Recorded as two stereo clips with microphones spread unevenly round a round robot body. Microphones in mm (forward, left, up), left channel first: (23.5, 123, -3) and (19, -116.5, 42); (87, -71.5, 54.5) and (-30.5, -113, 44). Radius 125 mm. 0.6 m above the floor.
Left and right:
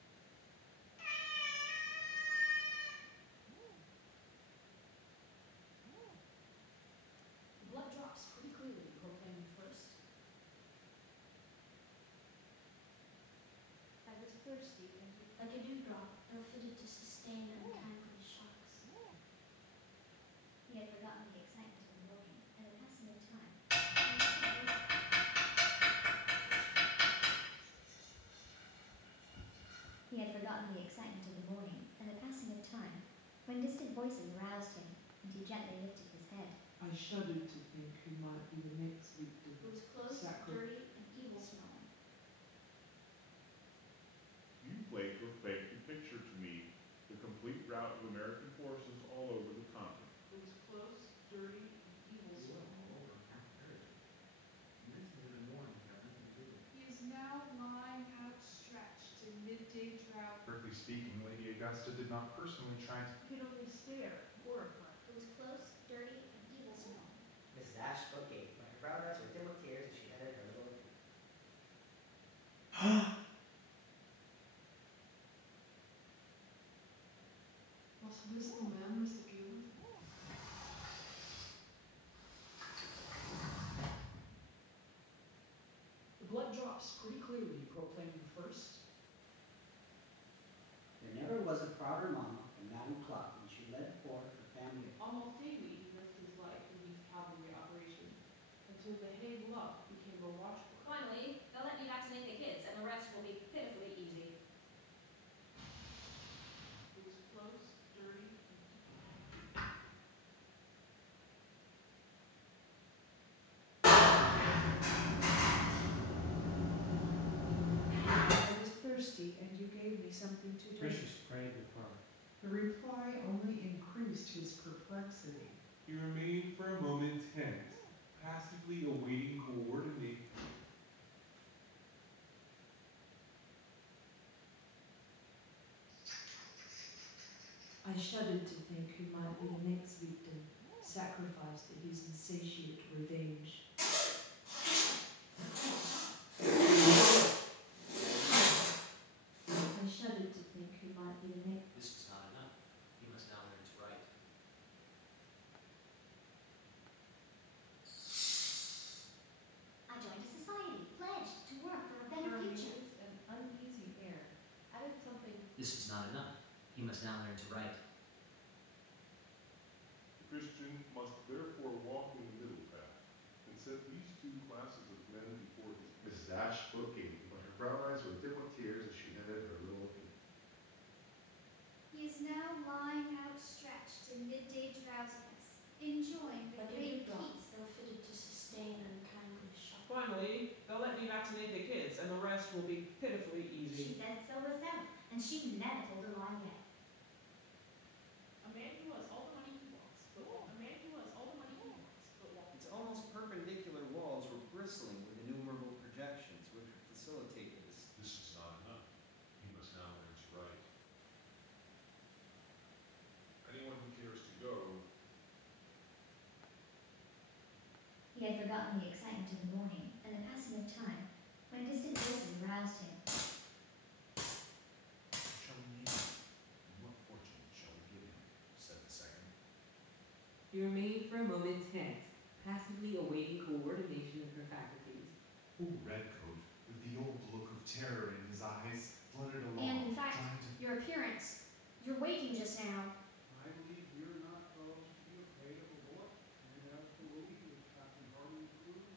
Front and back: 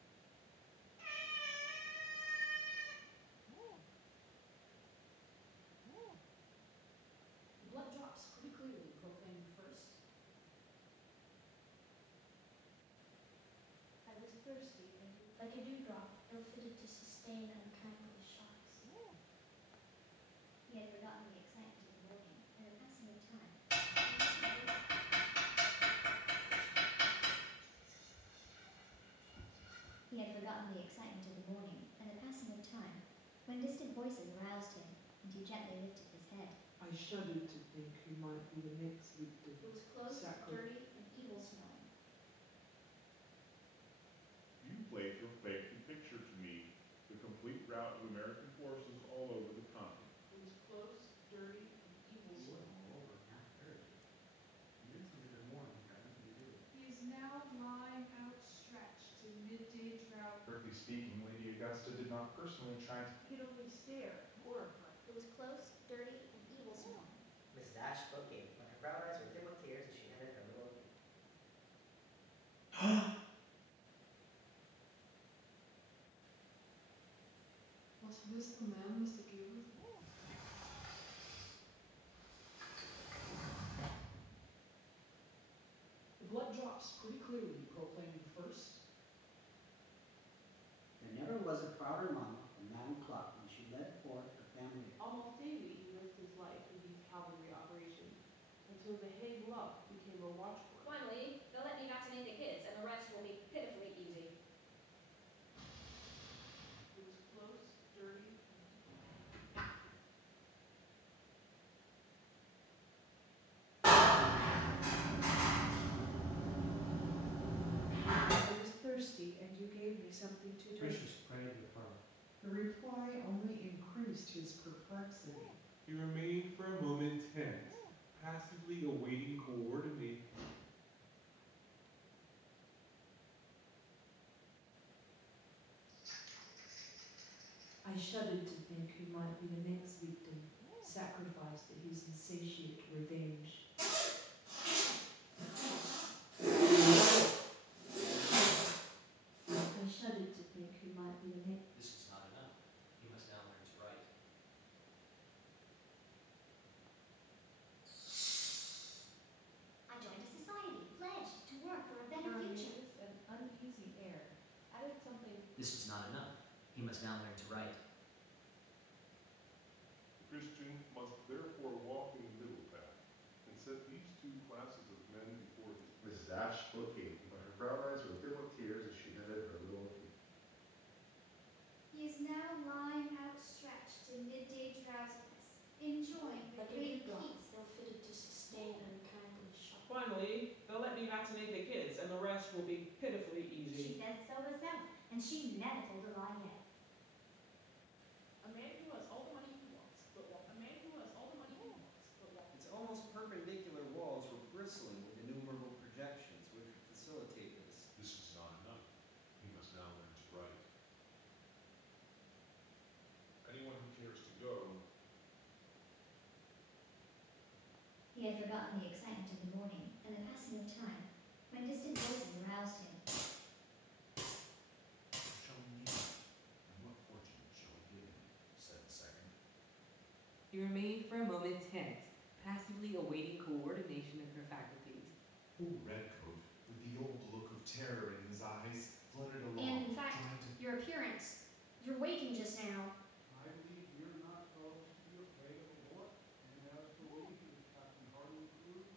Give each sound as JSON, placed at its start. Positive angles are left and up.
{"t": 1.0, "sound": "a cat meowing", "azimuth_deg": 90, "distance_m": 1.1}
{"t": 7.6, "sound": "a woman speaking", "azimuth_deg": 135, "distance_m": 0.8}
{"t": 14.1, "sound": "a woman speaking", "azimuth_deg": 60, "distance_m": 0.6}
{"t": 15.4, "sound": "a woman speaking", "azimuth_deg": 90, "distance_m": 2.0}
{"t": 20.7, "sound": "a woman speaking", "azimuth_deg": 50, "distance_m": 1.1}
{"t": 23.7, "sound": "ticking", "azimuth_deg": 40, "distance_m": 1.8}
{"t": 27.6, "sound": "whispering", "azimuth_deg": 85, "distance_m": 1.3}
{"t": 30.1, "sound": "a woman speaking", "azimuth_deg": 50, "distance_m": 0.6}
{"t": 36.8, "sound": "a woman speaking", "azimuth_deg": 120, "distance_m": 1.7}
{"t": 39.6, "sound": "a woman speaking", "azimuth_deg": 55, "distance_m": 1.7}
{"t": 44.6, "sound": "a man speaking", "azimuth_deg": 55, "distance_m": 0.5}
{"t": 50.3, "sound": "a woman speaking", "azimuth_deg": 45, "distance_m": 1.2}
{"t": 52.3, "sound": "a man speaking", "azimuth_deg": 105, "distance_m": 1.9}
{"t": 56.7, "sound": "a woman speaking", "azimuth_deg": 115, "distance_m": 0.9}
{"t": 60.5, "sound": "a man speaking", "azimuth_deg": 70, "distance_m": 1.3}
{"t": 63.2, "sound": "a woman speaking", "azimuth_deg": 90, "distance_m": 0.6}
{"t": 65.1, "sound": "a woman speaking", "azimuth_deg": -45, "distance_m": 0.6}
{"t": 67.5, "sound": "a man speaking", "azimuth_deg": 10, "distance_m": 1.0}
{"t": 72.7, "sound": "a gasp", "azimuth_deg": -15, "distance_m": 1.2}
{"t": 78.0, "sound": "a woman speaking", "azimuth_deg": 40, "distance_m": 1.0}
{"t": 79.8, "sound": "a sliding door", "azimuth_deg": 100, "distance_m": 0.7}
{"t": 86.2, "sound": "a woman speaking", "azimuth_deg": 25, "distance_m": 1.9}
{"t": 91.0, "sound": "a man speaking", "azimuth_deg": -25, "distance_m": 1.4}
{"t": 95.0, "sound": "a woman speaking", "azimuth_deg": -145, "distance_m": 0.8}
{"t": 100.8, "sound": "a woman speaking", "azimuth_deg": 50, "distance_m": 1.9}
{"t": 105.5, "sound": "an explosion", "azimuth_deg": -20, "distance_m": 1.0}
{"t": 106.9, "sound": "a woman speaking", "azimuth_deg": 105, "distance_m": 1.6}
{"t": 108.8, "sound": "a drawer", "azimuth_deg": 70, "distance_m": 0.9}
{"t": 113.8, "sound": "a door slam", "azimuth_deg": 105, "distance_m": 1.5}
{"t": 118.4, "sound": "a woman speaking", "azimuth_deg": 120, "distance_m": 0.7}
{"t": 120.8, "sound": "a man speaking", "azimuth_deg": -25, "distance_m": 1.4}
{"t": 122.4, "sound": "a woman speaking", "azimuth_deg": 115, "distance_m": 1.7}
{"t": 125.9, "sound": "a man speaking", "azimuth_deg": -120, "distance_m": 0.6}
{"t": 130.2, "sound": "a whoosh", "azimuth_deg": 120, "distance_m": 0.8}
{"t": 135.9, "sound": "scissors", "azimuth_deg": -160, "distance_m": 0.9}
{"t": 137.8, "sound": "a woman speaking", "azimuth_deg": 30, "distance_m": 1.1}
{"t": 143.8, "sound": "a zipper", "azimuth_deg": 135, "distance_m": 1.0}
{"t": 149.7, "sound": "a woman speaking", "azimuth_deg": 75, "distance_m": 0.9}
{"t": 151.7, "sound": "a man speaking", "azimuth_deg": 55, "distance_m": 1.4}
{"t": 157.8, "sound": "laughter", "azimuth_deg": 115, "distance_m": 1.0}
{"t": 159.9, "sound": "a woman speaking", "azimuth_deg": 60, "distance_m": 1.8}
{"t": 162.2, "sound": "a woman speaking", "azimuth_deg": 60, "distance_m": 1.0}
{"t": 165.6, "sound": "a man speaking", "azimuth_deg": -45, "distance_m": 1.1}
{"t": 170.2, "sound": "a man speaking", "azimuth_deg": 110, "distance_m": 0.6}
{"t": 176.0, "sound": "a man speaking", "azimuth_deg": 95, "distance_m": 1.2}
{"t": 181.9, "sound": "a woman speaking", "azimuth_deg": 30, "distance_m": 1.6}
{"t": 186.6, "sound": "a woman speaking", "azimuth_deg": -160, "distance_m": 0.8}
{"t": 189.9, "sound": "a woman speaking", "azimuth_deg": 80, "distance_m": 0.7}
{"t": 193.7, "sound": "a woman speaking", "azimuth_deg": 95, "distance_m": 1.8}
{"t": 198.4, "sound": "a woman speaking", "azimuth_deg": -25, "distance_m": 1.0}
{"t": 200.5, "sound": "a woman speaking", "azimuth_deg": 15, "distance_m": 0.6}
{"t": 202.5, "sound": "a man speaking", "azimuth_deg": 40, "distance_m": 0.6}
{"t": 208.0, "sound": "a man speaking", "azimuth_deg": -155, "distance_m": 1.0}
{"t": 213.4, "sound": "a man speaking", "azimuth_deg": -15, "distance_m": 1.6}
{"t": 218.2, "sound": "a woman speaking", "azimuth_deg": 15, "distance_m": 1.5}
{"t": 221.9, "sound": "a dropped coin", "azimuth_deg": 160, "distance_m": 0.7}
{"t": 225.3, "sound": "a man speaking", "azimuth_deg": 25, "distance_m": 0.7}
{"t": 230.5, "sound": "a man speaking", "azimuth_deg": -80, "distance_m": 0.9}
{"t": 235.6, "sound": "a man speaking", "azimuth_deg": 0, "distance_m": 1.1}
{"t": 239.6, "sound": "a woman speaking", "azimuth_deg": 125, "distance_m": 0.7}
{"t": 243.3, "sound": "a man speaking", "azimuth_deg": -135, "distance_m": 1.0}